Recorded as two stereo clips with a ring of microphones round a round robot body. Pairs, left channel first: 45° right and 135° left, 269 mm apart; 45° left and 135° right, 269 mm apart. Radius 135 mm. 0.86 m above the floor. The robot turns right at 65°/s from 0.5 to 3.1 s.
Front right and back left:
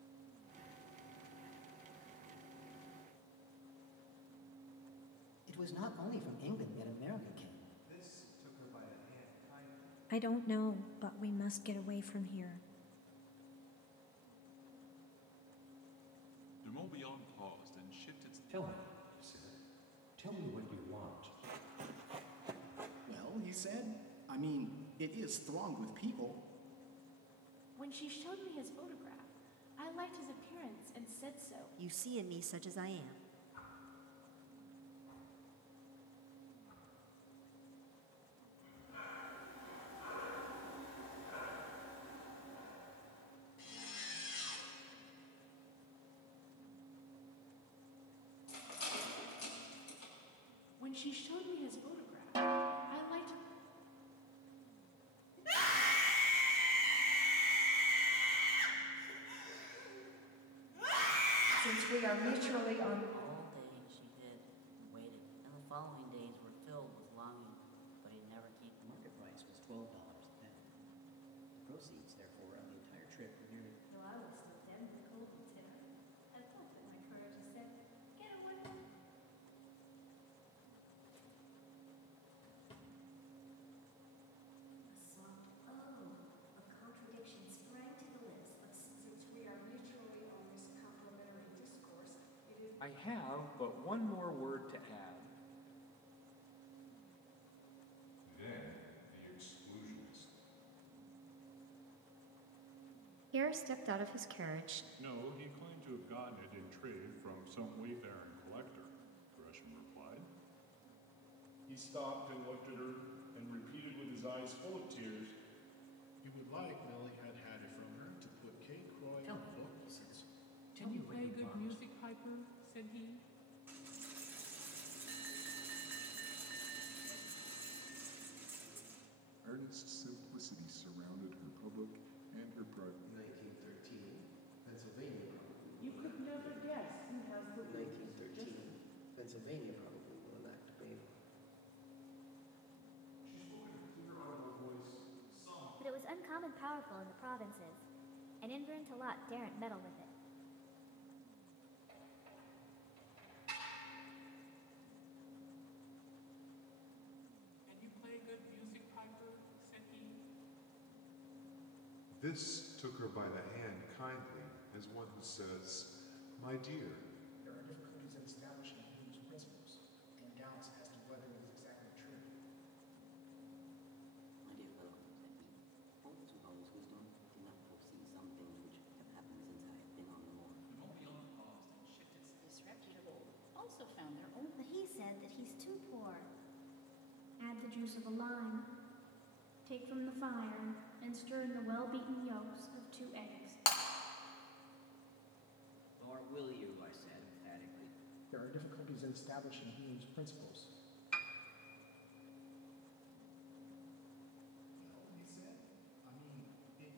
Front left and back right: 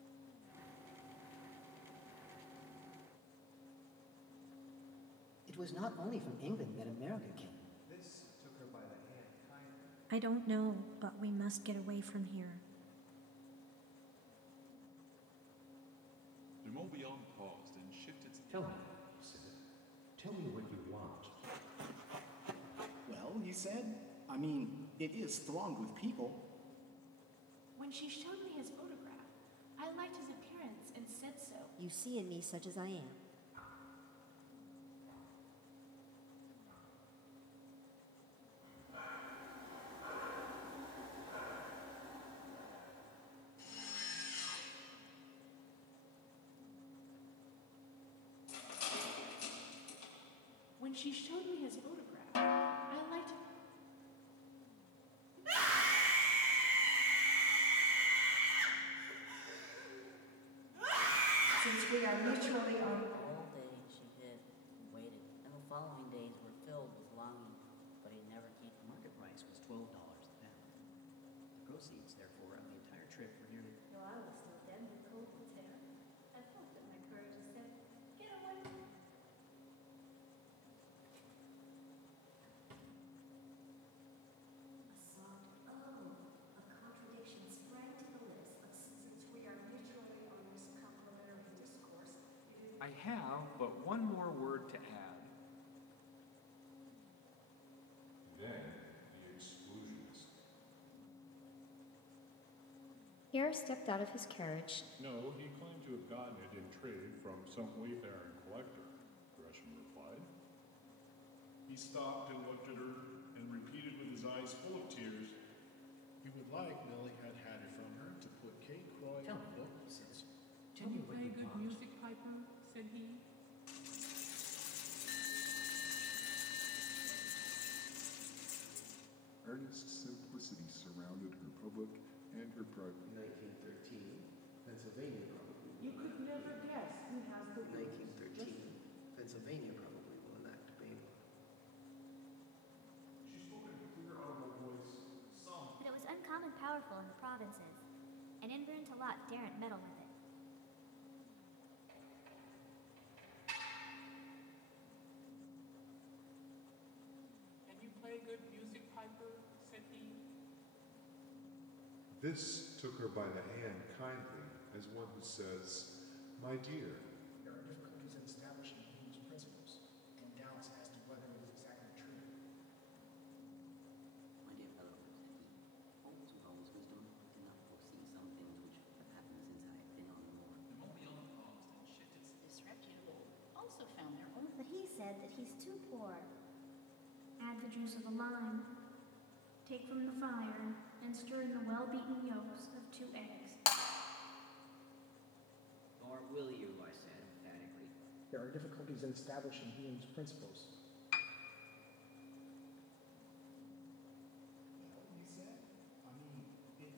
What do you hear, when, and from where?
5.5 s a man speaking: 45° right, 1.7 m
7.8 s a man speaking: 30° right, 6.5 m
10.1 s a woman speaking: 100° right, 0.6 m
16.6 s a man speaking: 75° right, 1.0 m
18.5 s a man speaking: 175° right, 1.9 m
21.4 s running footsteps: straight behind, 1.2 m; by 23.0 s 140° right, 1.5 m
23.1 s a man speaking: 165° left, 1.2 m
27.8 s a woman speaking: 125° right, 1.7 m
31.8 s a woman speaking: 155° left, 0.6 m
33.5 s a whoosh: 75° right, 6 m
38.6 s breathing: 65° right, 6.5 m
43.6 s a zipper: 35° right, 3.5 m
48.5 s a rattle: 10° right, 7 m
50.8 s a woman speaking: 10° right, 2.5 m
52.4 s a snare drum: 65° left, 1.8 m
55.4 s a scream: 100° right, 5.5 m
61.6 s a woman speaking: 135° right, 5 m
63.1 s a man speaking: 105° left, 1.1 m
68.8 s a man speaking: 70° left, 1.7 m
73.9 s a woman speaking: 85° right, 5.5 m
78.6 s a drawer: 115° right, 2.0 m
84.9 s a woman speaking: 110° right, 8.5 m
89.0 s a woman speaking: 105° right, 7 m
92.8 s a man speaking: 25° left, 1.1 m
98.2 s a man speaking: 60° right, 6 m
103.3 s a woman speaking: 110° left, 0.8 m
105.0 s a man speaking: 155° left, 1.4 m
111.7 s a man speaking: 40° left, 3.5 m
116.2 s a man speaking: 10° right, 2.5 m
119.2 s a man speaking: 25° right, 3.5 m
120.8 s a woman speaking: 90° right, 1.0 m
123.7 s a dropped coin: 50° left, 0.8 m
129.4 s a man speaking: 130° left, 0.9 m
133.0 s a man speaking: 75° right, 7 m
135.8 s a woman speaking: 100° right, 2.0 m
137.6 s a man speaking: 25° left, 3.5 m
143.2 s a man speaking: 55° right, 5 m
145.8 s a woman speaking: 140° right, 0.7 m
151.9 s a squeak: 155° right, 8 m
157.7 s a woman speaking: 40° right, 2.5 m
162.1 s a man speaking: 85° right, 2.5 m
167.4 s a man speaking: 5° right, 5.5 m
174.4 s a man speaking: 160° right, 1.8 m
180.7 s a man speaking: 5° right, 6 m
182.4 s a woman speaking: 25° left, 2 m
184.6 s a woman speaking: 55° right, 1.6 m
187.4 s a woman speaking: 160° right, 1.8 m
193.7 s breaking glass: 20° right, 2.5 m
196.0 s a man speaking: 85° right, 2.5 m
198.3 s a man speaking: 30° right, 0.9 m
201.1 s a piano: 40° left, 0.8 m
204.8 s a man speaking: 70° right, 3.5 m